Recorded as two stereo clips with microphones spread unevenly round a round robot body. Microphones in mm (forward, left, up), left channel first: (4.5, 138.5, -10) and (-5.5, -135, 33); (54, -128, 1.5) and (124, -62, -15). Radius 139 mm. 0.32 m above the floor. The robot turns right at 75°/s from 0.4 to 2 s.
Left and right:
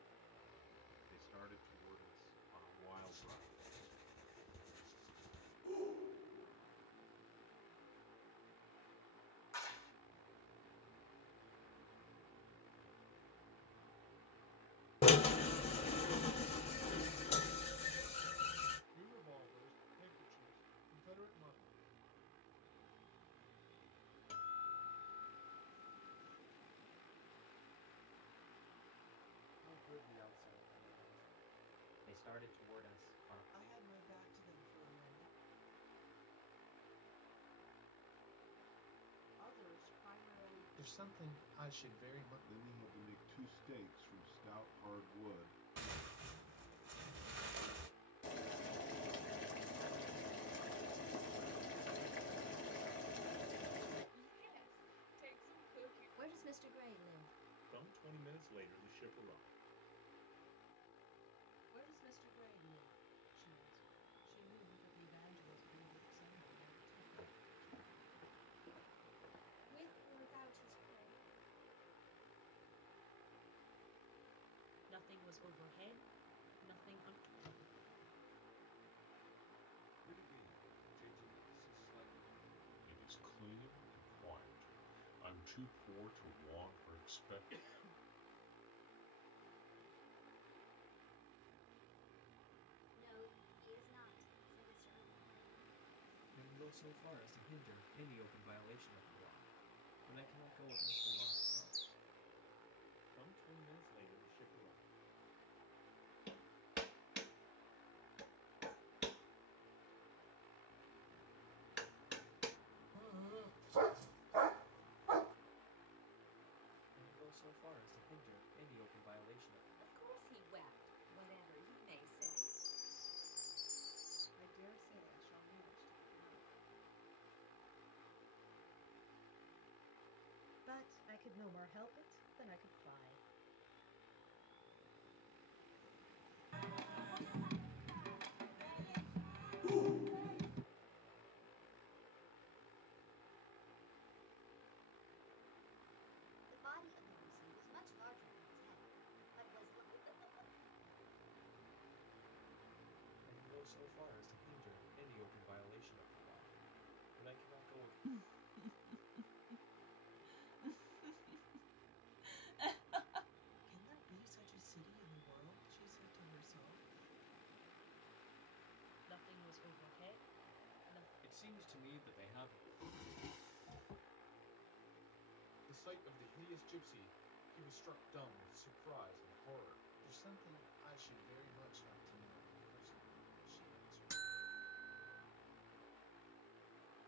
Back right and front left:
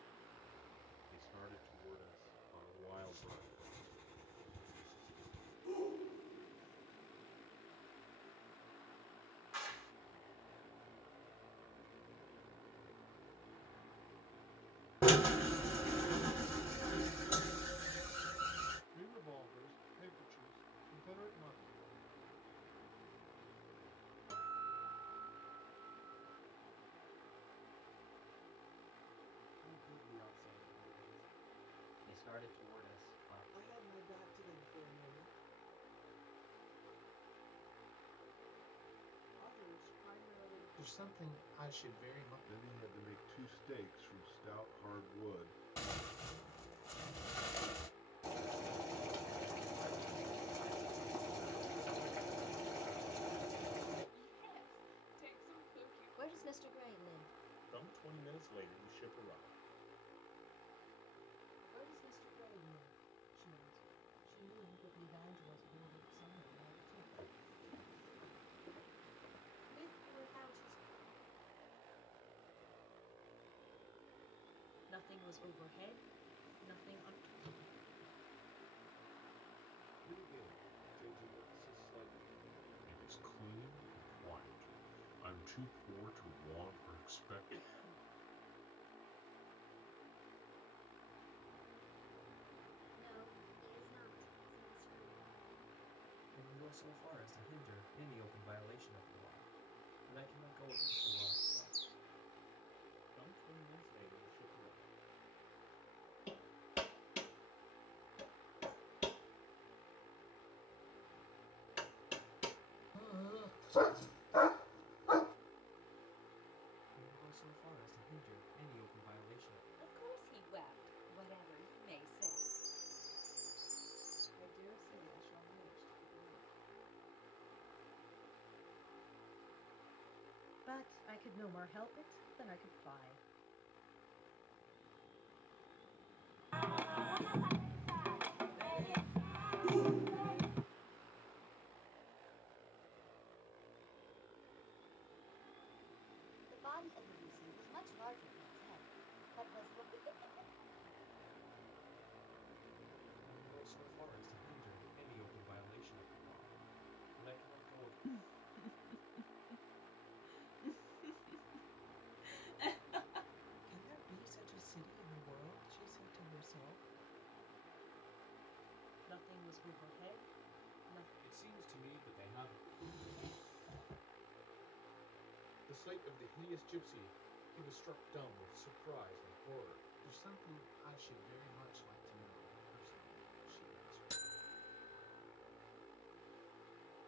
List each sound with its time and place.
1.1 s a man speaking: 85° left, 1.5 m; by 3.5 s 155° left, 1.5 m
3.0 s writing: 145° left, 1.7 m
5.6 s a shout: 175° left, 2 m
9.5 s a clap: 95° left, 0.8 m
15.0 s a drill: 135° left, 0.7 m
18.9 s a man speaking: 45° right, 1.0 m
24.3 s a guitar: 45° left, 0.9 m
29.6 s a man speaking: 110° left, 1.8 m
32.1 s a man speaking: 175° left, 2.5 m
33.5 s a woman speaking: 175° left, 2.5 m
39.4 s a woman speaking: 165° left, 2 m
40.8 s a man speaking: 165° right, 0.9 m
42.5 s a man speaking: 170° right, 1.9 m
45.8 s tearing paper: 85° right, 1.1 m
48.2 s boiling: 120° left, 1.8 m
54.1 s a woman speaking: 150° right, 1.2 m
56.2 s a woman speaking: 130° right, 0.9 m
57.7 s a man speaking: 125° right, 0.9 m
61.7 s a woman speaking: 80° left, 1.2 m
67.1 s footsteps: 135° left, 1.7 m; by 69.5 s 175° left, 1.8 m
69.7 s a woman speaking: 140° left, 1.8 m
74.9 s a woman speaking: 140° right, 0.9 m
77.2 s a drawer: 70° left, 0.8 m
80.0 s a man speaking: 165° left, 2.5 m
82.9 s a man speaking: 145° left, 1.8 m
87.5 s a cough: 135° left, 3 m
93.0 s a woman speaking: 165° left, 2.5 m
96.3 s a man speaking: 145° left, 3 m
100.7 s a bird: 140° left, 1.4 m
103.2 s a man speaking: 150° left, 1.4 m
106.3 s hammering: straight behind, 2.5 m
113.0 s a dog barking: 85° right, 0.8 m
117.0 s a man speaking: 175° left, 1.7 m
119.8 s a woman speaking: 145° right, 1.4 m
122.2 s a chime: 165° left, 2.5 m
124.4 s a woman speaking: 170° left, 2.5 m
130.7 s a woman speaking: 55° right, 1.0 m
136.5 s singing: 35° right, 0.6 m
139.6 s a shout: 175° right, 2.5 m
146.5 s a woman speaking: 125° right, 1.6 m
149.9 s a giggle: 55° left, 0.8 m
153.3 s a man speaking: 160° right, 1.4 m
158.1 s a giggle: 165° right, 0.6 m
163.7 s a woman speaking: 120° right, 1.2 m
169.1 s a woman speaking: 50° left, 1.2 m
171.2 s a man speaking: 135° left, 1.9 m
172.7 s a drawer: 105° left, 1.0 m
175.7 s a man speaking: 165° left, 2.5 m
180.0 s a man speaking: 150° left, 1.6 m
184.1 s a buzzer: 170° right, 0.9 m